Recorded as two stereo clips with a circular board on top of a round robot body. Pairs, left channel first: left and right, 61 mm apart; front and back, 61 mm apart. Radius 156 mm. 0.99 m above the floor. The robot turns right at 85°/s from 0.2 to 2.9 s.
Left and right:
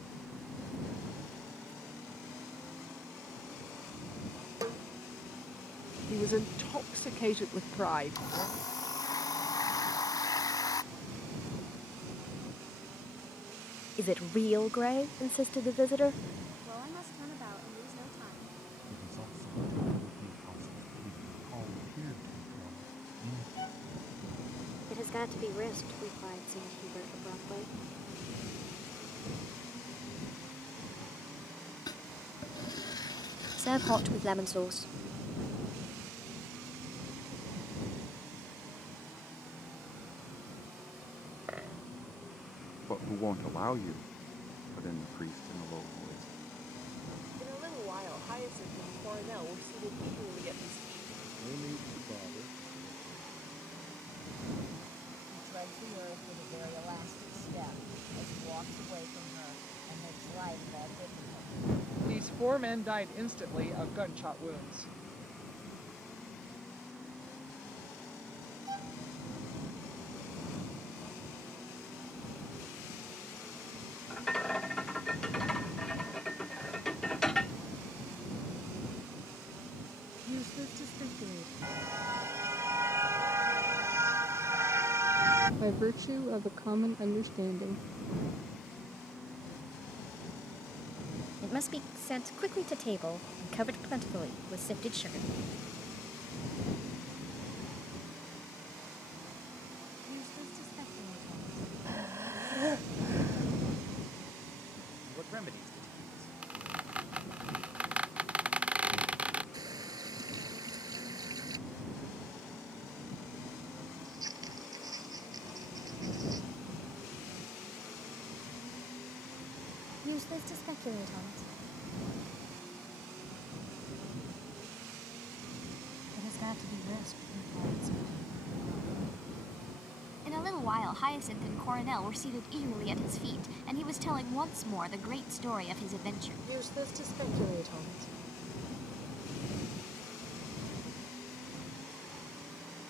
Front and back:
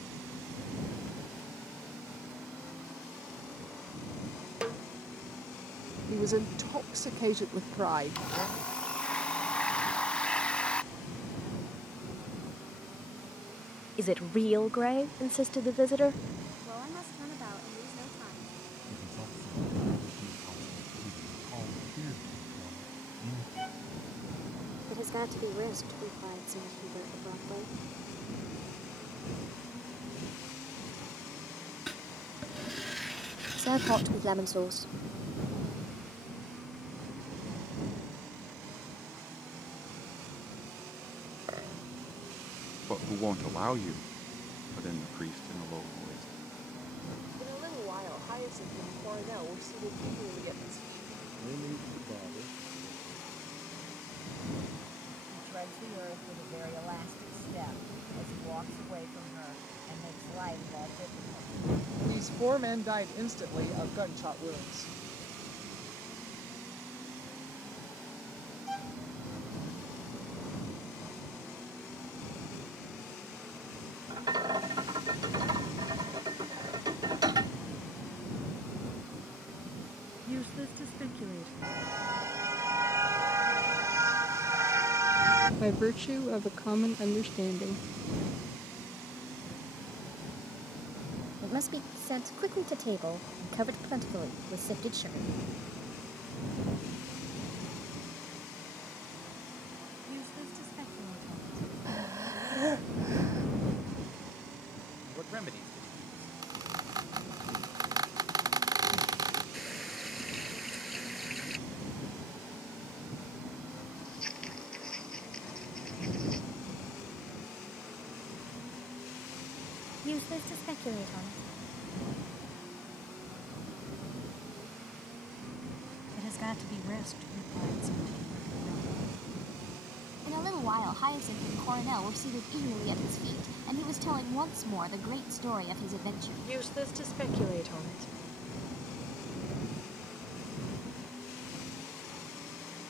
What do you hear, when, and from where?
4.6 s a snare drum: 105° right
6.1 s a woman speaking: 160° left
8.2 s a blender: 75° left
14.0 s a woman speaking: 60° left
16.6 s a woman speaking: 130° right
18.9 s a man speaking: 130° right
23.6 s a violin: 95° left
24.9 s a woman speaking: 165° left
31.9 s writing: 90° left
33.6 s a woman speaking: 170° right
41.5 s a dropped coin: 160° right
42.9 s a man speaking: 95° left
47.4 s a woman speaking: 145° right
51.4 s a man speaking: 155° right
55.3 s a woman speaking: 125° right
62.1 s a woman speaking: 160° right
68.7 s a violin: 90° right
74.1 s a rattle: 170° left
80.3 s a woman speaking: 115° right
81.6 s a car horn: 135° right
85.6 s a woman speaking: 85° right
91.4 s a woman speaking: 175° left
100.1 s a woman speaking: 130° right
101.8 s breathing: 140° right
105.1 s a man speaking: 125° right
106.4 s a squeak: 160° right
109.5 s a running tap: 90° right
114.0 s scissors: 75° right
120.0 s a woman speaking: 65° right
126.2 s a woman speaking: 85° right
130.2 s a woman speaking: 175° right
136.4 s a woman speaking: 80° right